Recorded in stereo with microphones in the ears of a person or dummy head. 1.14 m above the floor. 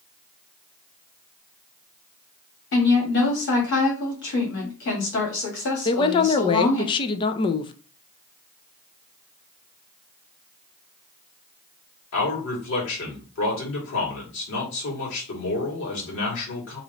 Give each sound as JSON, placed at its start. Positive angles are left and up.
{"t": 2.7, "sound": "a woman speaking", "side_deg": 70, "distance_m": 1.7}
{"t": 5.8, "sound": "a woman speaking", "side_deg": 25, "distance_m": 0.6}
{"t": 12.1, "sound": "a man speaking", "side_deg": 80, "distance_m": 2.0}